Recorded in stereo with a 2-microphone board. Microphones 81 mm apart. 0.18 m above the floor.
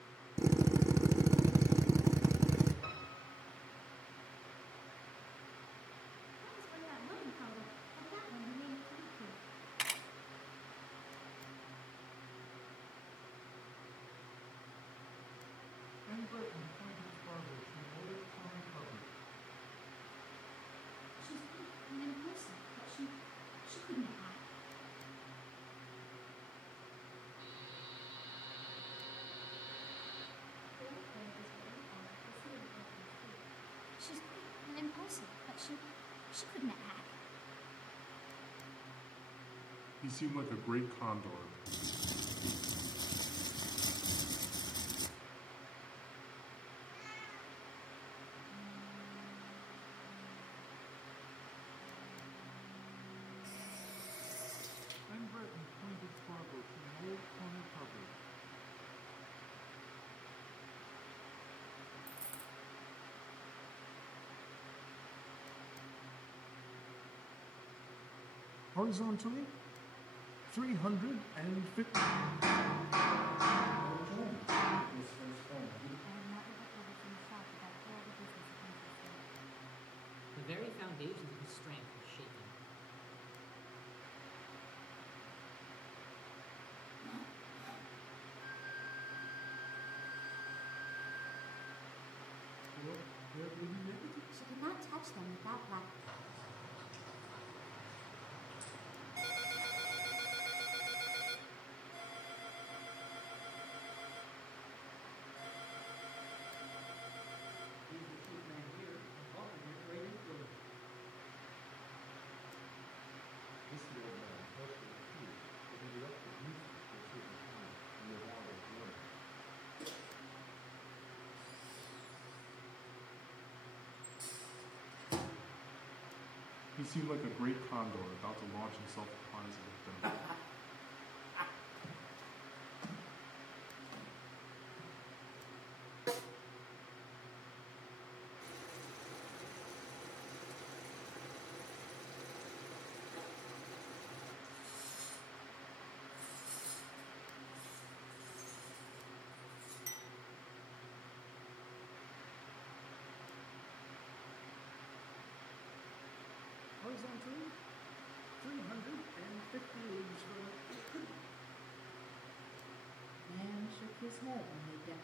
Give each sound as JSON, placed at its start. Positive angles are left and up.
{"t": 0.4, "sound": "a drill", "side_deg": -40, "distance_m": 0.6}
{"t": 2.8, "sound": "a piano", "side_deg": -55, "distance_m": 2.0}
{"t": 6.4, "sound": "a woman speaking", "side_deg": -25, "distance_m": 2.5}
{"t": 9.8, "sound": "a camera shutter", "side_deg": 0, "distance_m": 1.3}
{"t": 16.1, "sound": "a man speaking", "side_deg": 25, "distance_m": 1.7}
{"t": 21.2, "sound": "a woman speaking", "side_deg": 15, "distance_m": 3.0}
{"t": 27.4, "sound": "a buzzer", "side_deg": -40, "distance_m": 2.5}
{"t": 30.8, "sound": "a woman speaking", "side_deg": -60, "distance_m": 5.5}
{"t": 34.0, "sound": "a woman speaking", "side_deg": -5, "distance_m": 1.0}
{"t": 40.0, "sound": "a man speaking", "side_deg": 10, "distance_m": 1.3}
{"t": 41.7, "sound": "crumpling", "side_deg": 65, "distance_m": 0.7}
{"t": 46.9, "sound": "a cat meowing", "side_deg": 0, "distance_m": 8.0}
{"t": 48.5, "sound": "a pop", "side_deg": -55, "distance_m": 3.5}
{"t": 53.4, "sound": "a running tap", "side_deg": -55, "distance_m": 3.0}
{"t": 55.1, "sound": "a man speaking", "side_deg": -15, "distance_m": 1.2}
{"t": 62.1, "sound": "a dropped coin", "side_deg": -40, "distance_m": 1.0}
{"t": 68.8, "sound": "a man speaking", "side_deg": -5, "distance_m": 1.0}
{"t": 71.9, "sound": "hammering", "side_deg": -45, "distance_m": 4.5}
{"t": 73.8, "sound": "a man speaking", "side_deg": -30, "distance_m": 5.0}
{"t": 76.0, "sound": "a woman speaking", "side_deg": -20, "distance_m": 1.4}
{"t": 80.3, "sound": "a man speaking", "side_deg": 5, "distance_m": 2.0}
{"t": 87.0, "sound": "sawing", "side_deg": -10, "distance_m": 2.5}
{"t": 88.4, "sound": "a flute", "side_deg": -50, "distance_m": 3.5}
{"t": 92.8, "sound": "a man speaking", "side_deg": -50, "distance_m": 2.5}
{"t": 94.3, "sound": "a woman speaking", "side_deg": -45, "distance_m": 2.0}
{"t": 96.0, "sound": "frying", "side_deg": -15, "distance_m": 7.5}
{"t": 99.2, "sound": "a ringtone", "side_deg": -45, "distance_m": 2.0}
{"t": 101.9, "sound": "a ringtone", "side_deg": -85, "distance_m": 8.0}
{"t": 107.9, "sound": "a man speaking", "side_deg": -20, "distance_m": 3.5}
{"t": 113.7, "sound": "a man speaking", "side_deg": -45, "distance_m": 2.5}
{"t": 119.8, "sound": "a microwave", "side_deg": -70, "distance_m": 2.5}
{"t": 126.8, "sound": "a man speaking", "side_deg": -10, "distance_m": 1.3}
{"t": 130.0, "sound": "laughter", "side_deg": -45, "distance_m": 2.0}
{"t": 131.8, "sound": "footsteps", "side_deg": -85, "distance_m": 5.5}
{"t": 136.1, "sound": "a snare drum", "side_deg": -45, "distance_m": 1.4}
{"t": 138.4, "sound": "boiling", "side_deg": -50, "distance_m": 3.0}
{"t": 144.4, "sound": "cutlery clinking", "side_deg": -10, "distance_m": 8.5}
{"t": 149.9, "sound": "a clink", "side_deg": -40, "distance_m": 2.5}
{"t": 156.8, "sound": "a man speaking", "side_deg": -10, "distance_m": 2.0}
{"t": 160.7, "sound": "a cough", "side_deg": -10, "distance_m": 3.5}
{"t": 163.2, "sound": "a woman speaking", "side_deg": -20, "distance_m": 2.5}